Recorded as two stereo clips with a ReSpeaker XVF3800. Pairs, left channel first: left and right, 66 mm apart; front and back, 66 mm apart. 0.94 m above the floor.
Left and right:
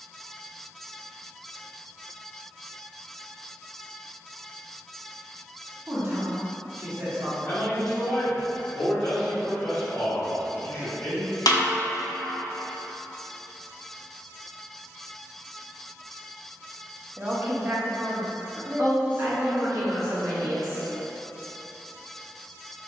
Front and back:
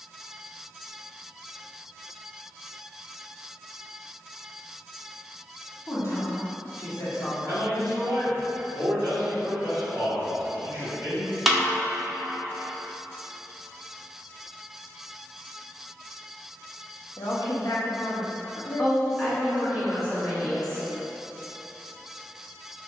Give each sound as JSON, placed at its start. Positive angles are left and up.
{"t": 5.9, "sound": "a man speaking", "azimuth_deg": -45, "distance_m": 1.6}
{"t": 7.5, "sound": "a man speaking", "azimuth_deg": 140, "distance_m": 1.7}
{"t": 11.5, "sound": "a snare drum", "azimuth_deg": 95, "distance_m": 0.9}
{"t": 17.2, "sound": "a woman speaking", "azimuth_deg": -30, "distance_m": 0.8}
{"t": 18.8, "sound": "a woman speaking", "azimuth_deg": -95, "distance_m": 1.3}